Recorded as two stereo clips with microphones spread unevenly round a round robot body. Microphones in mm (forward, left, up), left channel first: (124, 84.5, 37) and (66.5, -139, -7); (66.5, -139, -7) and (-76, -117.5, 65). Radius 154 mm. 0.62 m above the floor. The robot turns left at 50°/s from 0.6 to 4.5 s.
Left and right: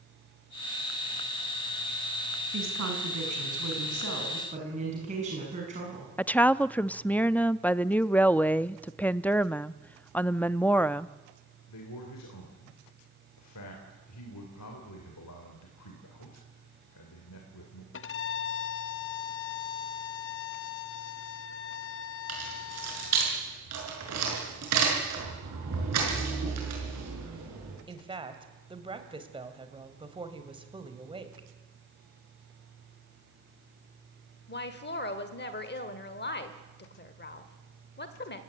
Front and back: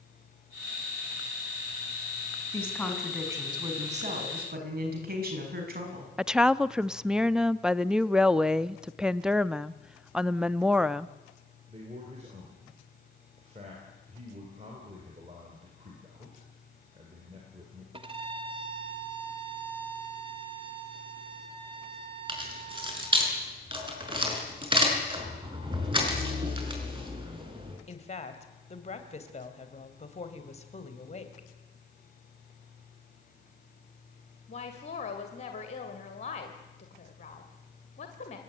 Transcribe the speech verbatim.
These contradictions were themselves but an indication of her trouble. I traveled from Smyrna by the new railway to Panderma on the Marmora. They were his own. In fact, he would probably have allowed them to creep out had they met with me. In fact, the breakfast bell had rung before he was fully awake. Why, Flora was never ill in her life, declared Ralph. What's the matter?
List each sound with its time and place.
2.5 s a woman speaking: 75° right, 5.5 m; by 6.1 s 170° right, 5.5 m
6.2 s a woman speaking: 25° right, 0.5 m
11.7 s a man speaking: 100° left, 3 m
17.9 s a violin: 95° left, 0.9 m
22.3 s keys jangling: 130° right, 6.5 m
27.9 s a woman speaking: 40° right, 3.5 m
34.5 s a woman speaking: 30° left, 2 m